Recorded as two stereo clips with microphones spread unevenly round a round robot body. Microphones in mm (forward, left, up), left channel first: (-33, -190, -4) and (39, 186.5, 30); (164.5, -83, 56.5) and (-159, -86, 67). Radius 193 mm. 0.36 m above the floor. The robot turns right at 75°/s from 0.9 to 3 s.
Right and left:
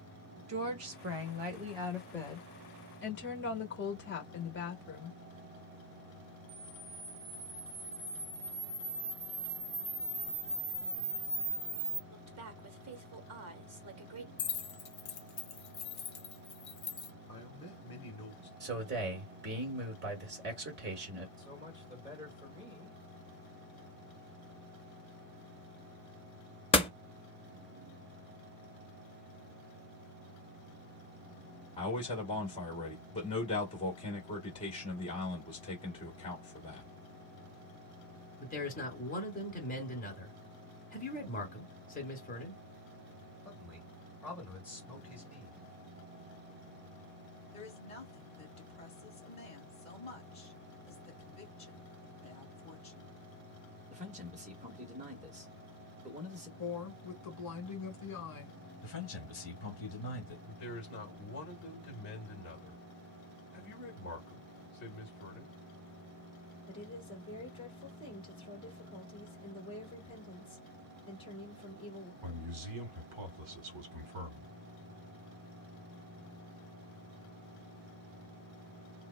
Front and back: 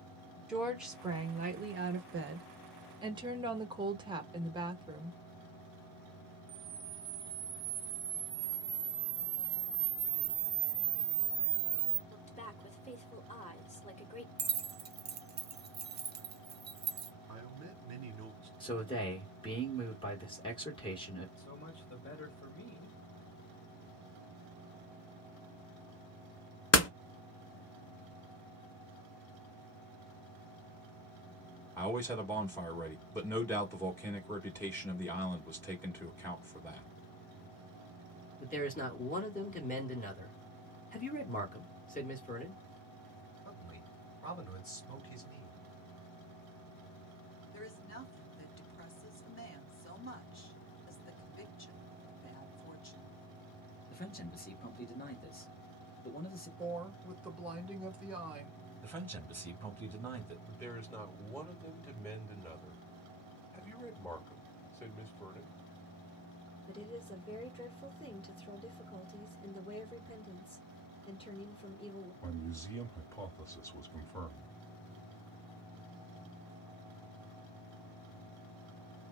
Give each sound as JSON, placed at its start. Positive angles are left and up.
{"t": 0.5, "sound": "a woman speaking", "azimuth_deg": 90, "distance_m": 0.9}
{"t": 6.5, "sound": "a camera shutter", "azimuth_deg": 155, "distance_m": 0.5}
{"t": 12.1, "sound": "a woman speaking", "azimuth_deg": 55, "distance_m": 1.1}
{"t": 14.4, "sound": "keys jangling", "azimuth_deg": -135, "distance_m": 0.7}
{"t": 17.3, "sound": "a man speaking", "azimuth_deg": -165, "distance_m": 1.1}
{"t": 18.6, "sound": "a man speaking", "azimuth_deg": 50, "distance_m": 1.1}
{"t": 21.4, "sound": "a man speaking", "azimuth_deg": 0, "distance_m": 1.2}
{"t": 26.7, "sound": "a door slam", "azimuth_deg": -30, "distance_m": 0.8}
{"t": 31.8, "sound": "a man speaking", "azimuth_deg": -65, "distance_m": 1.5}
{"t": 38.4, "sound": "a man speaking", "azimuth_deg": -50, "distance_m": 1.7}
{"t": 43.5, "sound": "a man speaking", "azimuth_deg": -10, "distance_m": 1.8}
{"t": 47.5, "sound": "a woman speaking", "azimuth_deg": -35, "distance_m": 1.5}
{"t": 53.9, "sound": "a man speaking", "azimuth_deg": 15, "distance_m": 0.8}
{"t": 56.6, "sound": "a woman speaking", "azimuth_deg": -95, "distance_m": 1.6}
{"t": 58.8, "sound": "a man speaking", "azimuth_deg": -80, "distance_m": 1.7}
{"t": 60.5, "sound": "a man speaking", "azimuth_deg": -75, "distance_m": 1.5}
{"t": 66.7, "sound": "a woman speaking", "azimuth_deg": -50, "distance_m": 1.5}
{"t": 72.2, "sound": "a man speaking", "azimuth_deg": 75, "distance_m": 1.1}